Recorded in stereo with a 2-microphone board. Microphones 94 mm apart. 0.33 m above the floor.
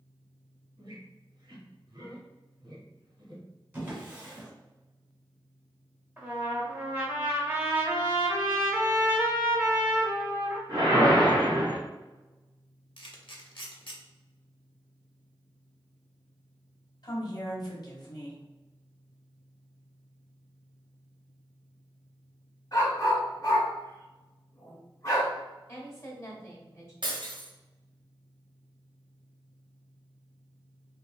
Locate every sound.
0.8 s a squeak: 55° right (ahead or behind), 1.5 m
3.7 s a drawer: 20° right (ahead or behind), 1.9 m
6.2 s a trumpet: 20° right (ahead or behind), 1.4 m
10.7 s a whoosh: 50° right (ahead or behind), 1.8 m
13.0 s a camera shutter: 70° left (ahead or behind), 1.0 m
17.0 s a woman speaking: 45° left (ahead or behind), 1.5 m
22.7 s a dog barking: 40° left (ahead or behind), 1.4 m
25.7 s a woman speaking: 25° left (ahead or behind), 1.2 m
27.0 s breaking glass: 60° right (ahead or behind), 1.3 m